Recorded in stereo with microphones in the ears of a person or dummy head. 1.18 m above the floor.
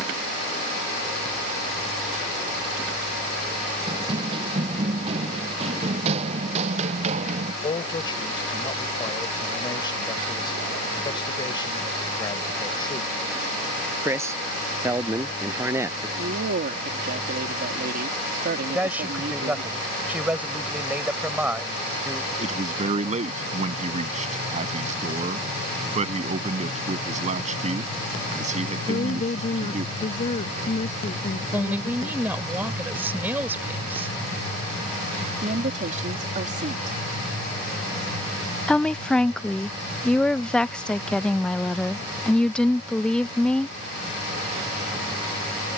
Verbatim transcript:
All judgment cannot be filed in a nation that is investigation of the ground at sea. Chris, Feldman, and Harnett. Lord, ejaculated that lady, starting with As she could do nothing, she resolutely made up her mind to... It was very late when he reached Hattie's door, but he opened it with his latchkey, as he had been used to do. If only we need not walk at a snail's pace. The invitations are sent. Tell me frankly, you were vexed at getting my letter, and you didn't believe me?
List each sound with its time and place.
3.9 s running footsteps: 25° right (ahead or behind); by 7.5 s 40° right (ahead or behind)
7.6 s a man speaking: 20° left (ahead or behind)
14.0 s a man speaking: 15° right (ahead or behind)
16.2 s a man speaking: 55° right (ahead or behind)
18.7 s a man speaking: 10° right (ahead or behind)
22.4 s a man speaking: 35° right (ahead or behind)
28.9 s a woman speaking: 35° left (ahead or behind)
31.5 s a woman speaking: 10° right (ahead or behind)
35.4 s a woman speaking: 40° right (ahead or behind)
38.7 s a woman speaking: centre (ahead or behind)